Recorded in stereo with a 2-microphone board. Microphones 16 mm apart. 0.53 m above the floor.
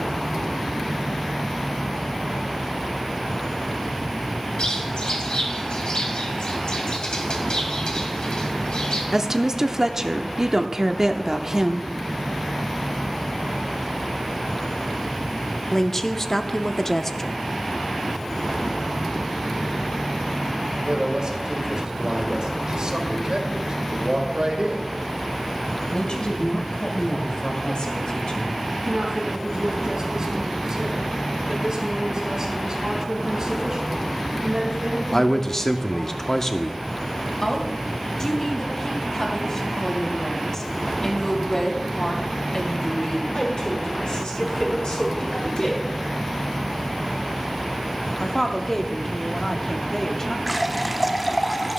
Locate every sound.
4.6 s a bird: 65° left (ahead or behind), 2.0 m
9.1 s a woman speaking: 35° right (ahead or behind), 0.7 m
15.7 s a woman speaking: 20° left (ahead or behind), 0.6 m
20.9 s a man speaking: 60° right (ahead or behind), 2 m
25.9 s a woman speaking: 70° left (ahead or behind), 1.9 m
28.9 s a woman speaking: 35° right (ahead or behind), 3.5 m
35.1 s a man speaking: 25° left (ahead or behind), 0.6 m
37.4 s a woman speaking: 40° left (ahead or behind), 3 m
43.3 s a woman speaking: 75° left (ahead or behind), 6 m
48.2 s a woman speaking: 25° left (ahead or behind), 0.8 m
50.5 s a running tap: 5° right (ahead or behind), 0.6 m